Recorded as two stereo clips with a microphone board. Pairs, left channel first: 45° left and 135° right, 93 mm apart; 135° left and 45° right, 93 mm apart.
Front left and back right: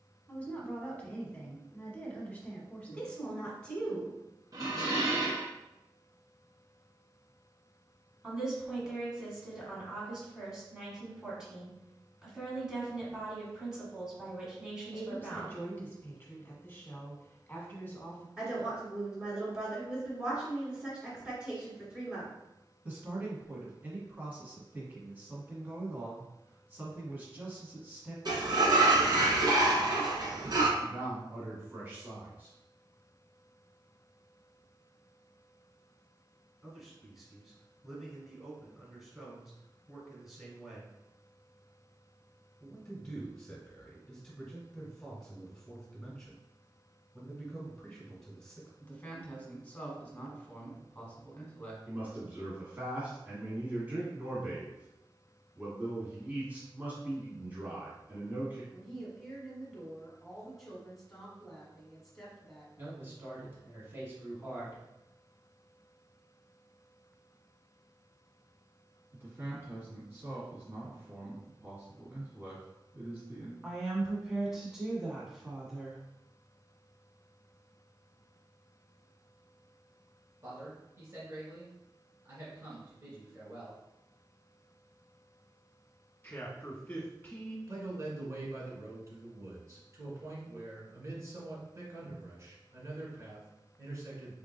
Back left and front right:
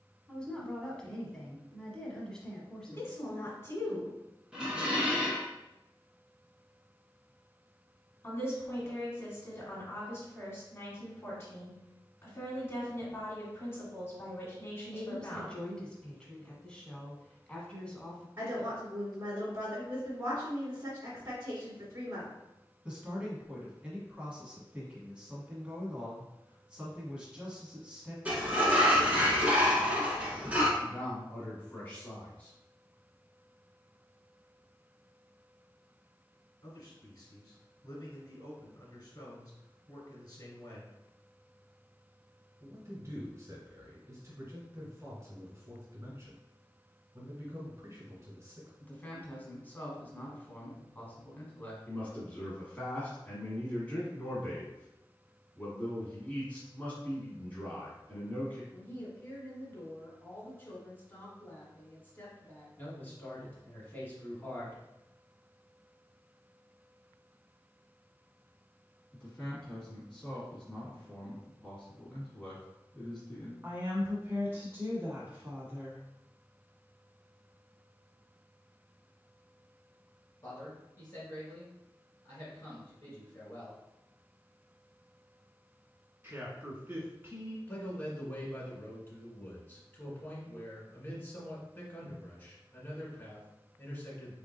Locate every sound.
0.3 s a woman speaking: 75° left, 1.0 m
2.9 s a woman speaking: 115° left, 1.5 m
4.5 s dishes clattering: 120° right, 1.3 m
8.2 s a woman speaking: 150° left, 1.7 m
14.9 s a woman speaking: 70° left, 1.1 m
18.4 s a woman speaking: 70° right, 1.6 m
22.9 s a man speaking: 105° right, 1.3 m
28.2 s a sliding door: 115° right, 0.9 m
30.8 s a man speaking: 170° right, 1.7 m
36.6 s a man speaking: 140° left, 1.4 m
42.6 s a man speaking: 30° right, 1.8 m
48.8 s a man speaking: 95° left, 1.1 m
51.9 s a man speaking: 175° right, 1.4 m
58.7 s a woman speaking: 130° left, 1.5 m
62.8 s a man speaking: 175° right, 1.5 m
69.1 s a man speaking: 155° right, 1.3 m
73.6 s a woman speaking: 60° right, 1.3 m
80.4 s a man speaking: 170° right, 1.7 m
86.2 s a man speaking: straight ahead, 1.5 m
87.7 s a man speaking: 170° right, 1.7 m